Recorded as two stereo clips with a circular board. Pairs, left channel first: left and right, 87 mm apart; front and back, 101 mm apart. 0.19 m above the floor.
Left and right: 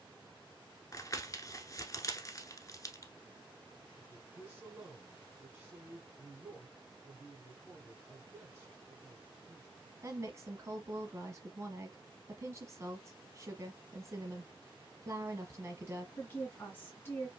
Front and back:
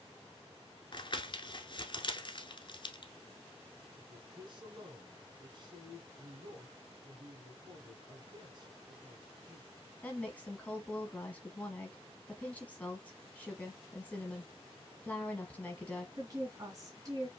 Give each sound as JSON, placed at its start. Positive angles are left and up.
{"t": 0.9, "sound": "crumpling", "azimuth_deg": 35, "distance_m": 1.0}
{"t": 4.0, "sound": "a man speaking", "azimuth_deg": -165, "distance_m": 1.7}
{"t": 10.0, "sound": "a woman speaking", "azimuth_deg": -65, "distance_m": 1.3}
{"t": 16.2, "sound": "a woman speaking", "azimuth_deg": 145, "distance_m": 1.8}